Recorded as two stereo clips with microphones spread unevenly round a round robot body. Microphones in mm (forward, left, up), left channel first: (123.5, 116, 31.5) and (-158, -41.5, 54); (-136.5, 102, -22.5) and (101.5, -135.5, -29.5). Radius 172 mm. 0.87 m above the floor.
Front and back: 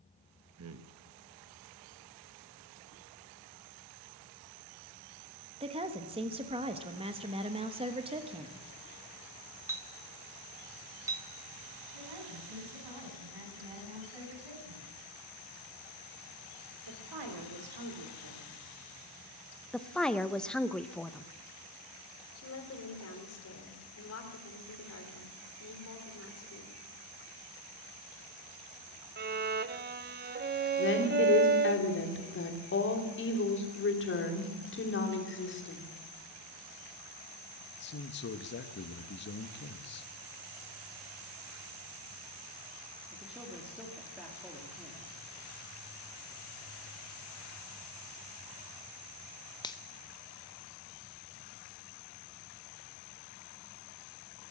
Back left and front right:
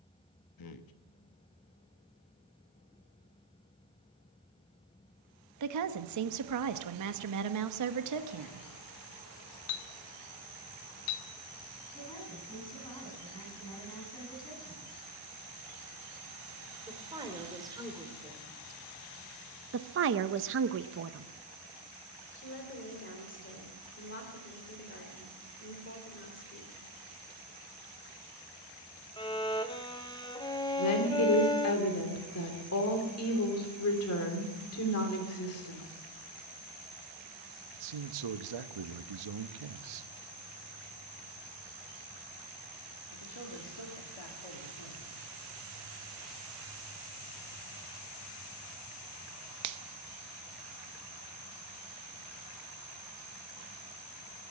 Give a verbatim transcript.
Hmm. The cousin seemed surprised when Master Meadowmouse overtook him. The cousin seemed surprised when Master Meadowmouse overtook him. The fire was hungry for them. The fire was hungry for them. She led the way down the stairs and walked with them through the garden, and the fall did not speak. Then it is evident that all evils return to non-existence. It seemed so exactly like his own case. But the children still kept back holding hands.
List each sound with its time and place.
0.6 s a man speaking: 165° left, 1.1 m
5.6 s a woman speaking: 75° right, 1.1 m
9.7 s a clink: 130° left, 1.1 m
11.9 s a woman speaking: 150° right, 9 m
16.9 s a woman speaking: 125° right, 3 m
19.7 s a woman speaking: 50° right, 0.5 m
22.4 s a woman speaking: 75° left, 3.5 m
29.2 s a violin: 160° right, 0.8 m
30.8 s a woman speaking: 85° left, 3 m
37.7 s a man speaking: 25° right, 0.8 m
43.1 s a man speaking: 120° left, 2.5 m
49.6 s a finger snap: 40° right, 0.7 m